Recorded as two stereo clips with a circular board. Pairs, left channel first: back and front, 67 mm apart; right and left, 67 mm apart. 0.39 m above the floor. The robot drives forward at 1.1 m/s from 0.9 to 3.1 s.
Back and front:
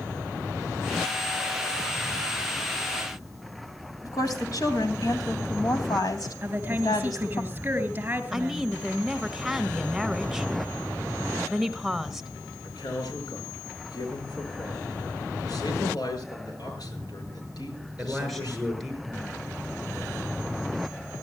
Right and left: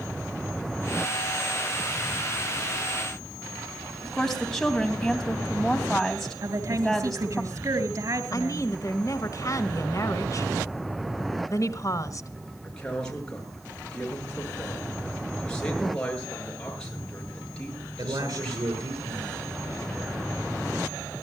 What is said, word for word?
Of course, the children anthropomorphized of the tiny sea creatures scurried to hide from I them. mean that there never can be a marriage. Then he paused. The cows were gone, given for play, save the lives of the oxen during the deep. It lashes you a deep.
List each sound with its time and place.
4.0 s a woman speaking: 175° right, 3 m
6.4 s a woman speaking: 60° left, 3 m
8.3 s a woman speaking: 85° right, 1.6 m
12.6 s a man speaking: 170° right, 7.5 m
18.0 s a man speaking: 90° left, 7 m